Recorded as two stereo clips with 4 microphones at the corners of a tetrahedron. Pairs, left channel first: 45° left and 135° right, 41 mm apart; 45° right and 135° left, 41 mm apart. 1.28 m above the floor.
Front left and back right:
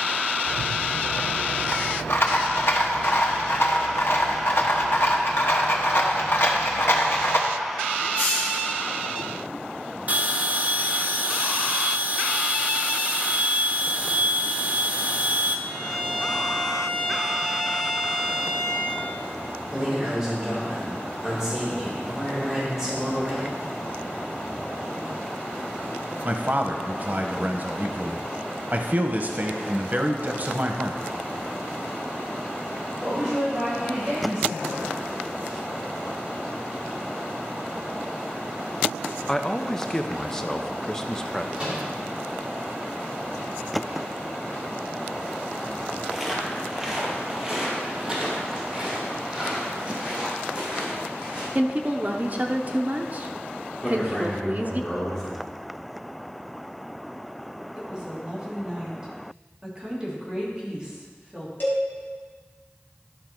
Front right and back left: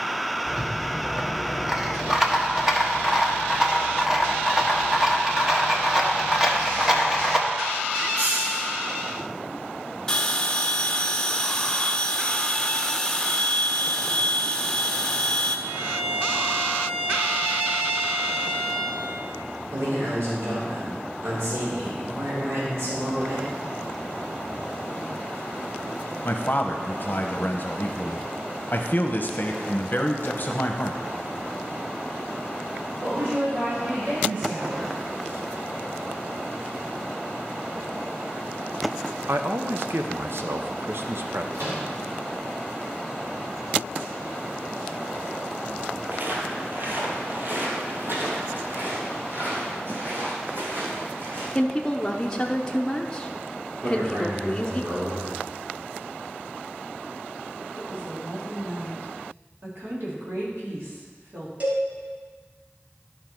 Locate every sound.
0.5 s a rattle: 55° left, 1.1 m
8.2 s a hiss: 95° left, 2 m
10.1 s a bell: 125° right, 0.9 m
15.7 s a violin: 140° left, 2.0 m
19.7 s a man speaking: 145° left, 3.5 m
26.2 s a man speaking: 90° right, 0.7 m
33.0 s a woman speaking: 165° left, 3.5 m
39.3 s a man speaking: 120° left, 0.6 m
41.5 s a microwave: 160° left, 3.5 m
46.1 s footsteps: 135° left, 1.8 m; by 51.5 s 160° left, 4 m
51.5 s a woman speaking: 110° right, 0.6 m
53.8 s a man speaking: 120° left, 3 m
57.8 s a woman speaking: 150° left, 3 m
61.6 s a cowbell: 85° left, 3.5 m